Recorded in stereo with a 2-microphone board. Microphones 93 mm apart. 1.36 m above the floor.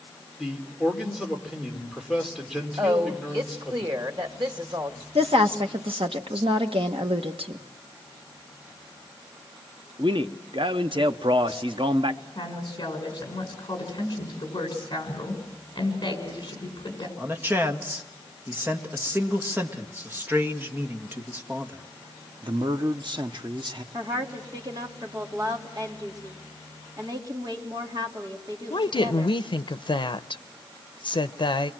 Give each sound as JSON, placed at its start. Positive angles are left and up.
{"t": 0.4, "sound": "a man speaking", "side_deg": -5, "distance_m": 3.5}
{"t": 2.8, "sound": "a woman speaking", "side_deg": -55, "distance_m": 2.5}
{"t": 5.2, "sound": "a woman speaking", "side_deg": -85, "distance_m": 1.3}
{"t": 10.0, "sound": "a man speaking", "side_deg": -65, "distance_m": 0.8}
{"t": 12.3, "sound": "a woman speaking", "side_deg": 50, "distance_m": 6.5}
{"t": 17.2, "sound": "a man speaking", "side_deg": -25, "distance_m": 1.8}
{"t": 22.4, "sound": "a man speaking", "side_deg": -60, "distance_m": 1.1}
{"t": 23.9, "sound": "a woman speaking", "side_deg": -45, "distance_m": 3.0}
{"t": 28.7, "sound": "a woman speaking", "side_deg": 60, "distance_m": 0.6}